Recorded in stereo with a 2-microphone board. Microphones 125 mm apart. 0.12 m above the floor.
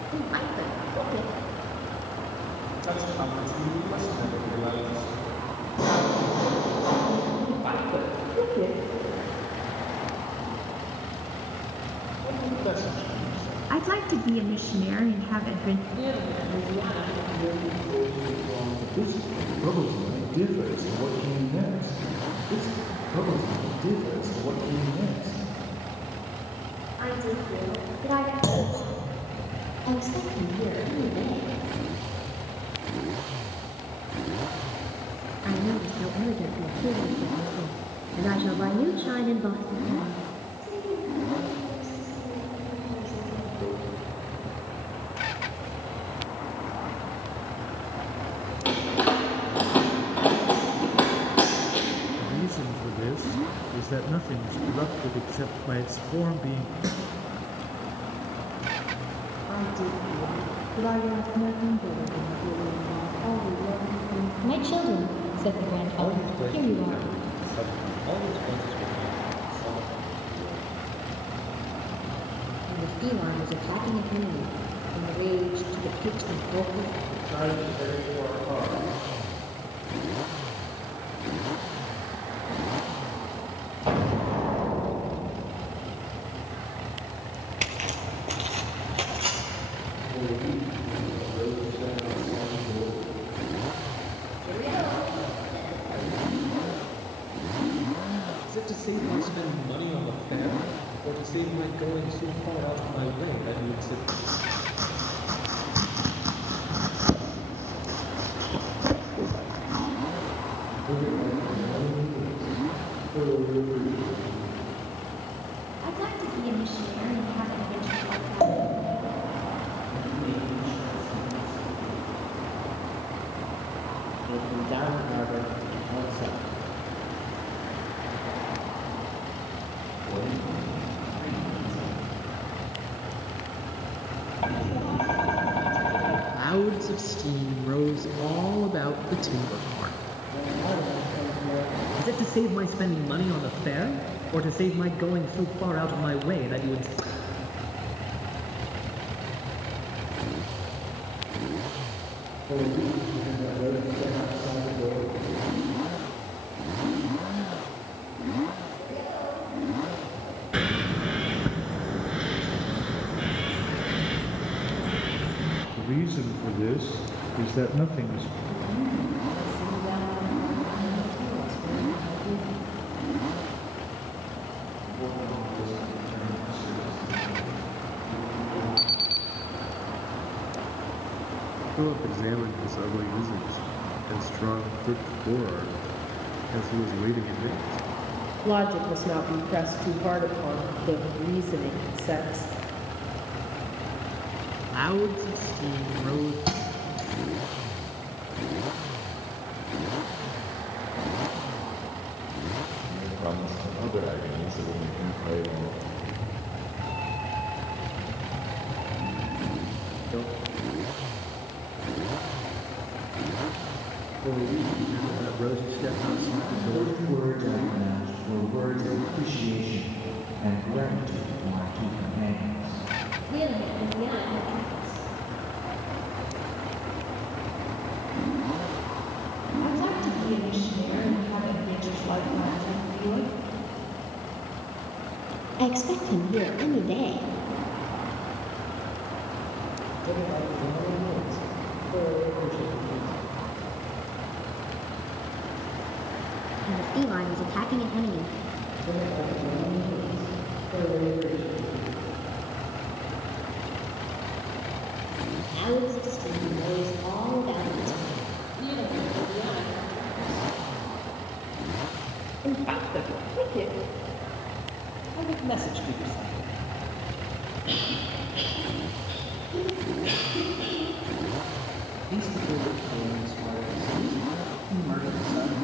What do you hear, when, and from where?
0.1 s a woman speaking: 35° right (ahead or behind), 1.9 m
2.8 s a man speaking: 40° right (ahead or behind), 6.5 m
5.8 s sawing: 35° left (ahead or behind), 5.5 m
7.4 s a woman speaking: 60° right (ahead or behind), 3.5 m
12.2 s a man speaking: 60° left (ahead or behind), 4.5 m
13.7 s a woman speaking: 20° right (ahead or behind), 1.1 m
15.9 s a woman speaking: 60° right (ahead or behind), 5.5 m
17.3 s a drawer: 25° right (ahead or behind), 8 m
18.8 s a man speaking: 20° right (ahead or behind), 3.5 m
22.4 s a man speaking: 20° right (ahead or behind), 4.5 m
27.0 s a woman speaking: 50° right (ahead or behind), 6.5 m
28.4 s a clunk: 25° left (ahead or behind), 1.6 m
29.9 s a woman speaking: 60° left (ahead or behind), 5 m
35.5 s a woman speaking: 15° right (ahead or behind), 1.4 m
40.6 s a woman speaking: 75° left (ahead or behind), 6 m
43.6 s a microwave: 25° left (ahead or behind), 5 m
48.6 s a door slam: 15° left (ahead or behind), 2.5 m
52.2 s a man speaking: 20° left (ahead or behind), 1.1 m
56.8 s a snare drum: 30° right (ahead or behind), 2 m
59.5 s a woman speaking: 35° left (ahead or behind), 2.5 m
64.4 s a woman speaking: 55° left (ahead or behind), 3.5 m
66.0 s a man speaking: 20° left (ahead or behind), 2 m
68.1 s a man speaking: 55° right (ahead or behind), 3.5 m
72.7 s a woman speaking: 45° right (ahead or behind), 2 m
77.1 s a man speaking: 10° right (ahead or behind), 4.5 m
83.9 s an explosion: 45° right (ahead or behind), 6 m
87.6 s footsteps: 85° right, 1.6 m; by 89.4 s 50° right (ahead or behind), 3.5 m
90.1 s a man speaking: 20° right (ahead or behind), 6.5 m
94.4 s a woman speaking: 60° right (ahead or behind), 4.5 m
98.5 s a man speaking: 35° left (ahead or behind), 2.5 m
104.1 s chopping: 20° right (ahead or behind), 1.3 m
110.7 s a man speaking: 35° right (ahead or behind), 4.5 m
115.8 s a woman speaking: 55° right (ahead or behind), 4.5 m
118.4 s a pop: 65° left (ahead or behind), 4.5 m
119.9 s a man speaking: 20° left (ahead or behind), 10 m
124.3 s a man speaking: 50° right (ahead or behind), 3 m
130.1 s a man speaking: 30° left (ahead or behind), 7.5 m
134.4 s tapping: 55° left (ahead or behind), 1.6 m
136.3 s a woman speaking: 35° left (ahead or behind), 1.2 m
140.3 s a man speaking: 65° left (ahead or behind), 4.5 m
142.0 s a man speaking: 20° left (ahead or behind), 1.2 m
147.0 s keys jangling: 65° left (ahead or behind), 3.5 m
152.5 s a man speaking: 30° right (ahead or behind), 4 m
158.7 s a woman speaking: 80° left, 7.5 m
160.5 s a bird: 5° right (ahead or behind), 1.6 m
165.8 s a man speaking: 10° left (ahead or behind), 1.4 m
168.5 s a woman speaking: 30° right (ahead or behind), 4 m
174.8 s a man speaking: 45° left (ahead or behind), 10 m
178.8 s an alarm clock: 35° left (ahead or behind), 1.5 m
181.8 s a man speaking: 25° right (ahead or behind), 1.2 m
188.4 s a woman speaking: 20° right (ahead or behind), 2 m
194.7 s a woman speaking: 15° right (ahead or behind), 1.1 m
196.5 s a thud: 50° right (ahead or behind), 2.5 m
202.9 s a man speaking: 65° right (ahead or behind), 4 m
205.8 s a cat meowing: 70° right (ahead or behind), 5.5 m
210.1 s a microwave: 15° left (ahead or behind), 1.5 m
214.2 s a man speaking: 15° right (ahead or behind), 1.8 m
216.5 s a man speaking: 70° right (ahead or behind), 5 m
223.3 s a woman speaking: 55° right (ahead or behind), 2.5 m
229.6 s a woman speaking: 70° left (ahead or behind), 4 m
235.6 s a woman speaking: 60° left (ahead or behind), 2.5 m
239.9 s a man speaking: 75° left (ahead or behind), 4.5 m
246.7 s a woman speaking: 5° left (ahead or behind), 1.2 m
248.7 s a man speaking: 20° left (ahead or behind), 7 m
255.5 s a woman speaking: 60° left (ahead or behind), 3.5 m
258.5 s a woman speaking: 40° left (ahead or behind), 3.5 m
262.4 s a woman speaking: centre (ahead or behind), 2.5 m
265.1 s a man speaking: 50° left (ahead or behind), 2.5 m
267.6 s a cough: 15° right (ahead or behind), 10 m
272.1 s a man speaking: 40° right (ahead or behind), 4.5 m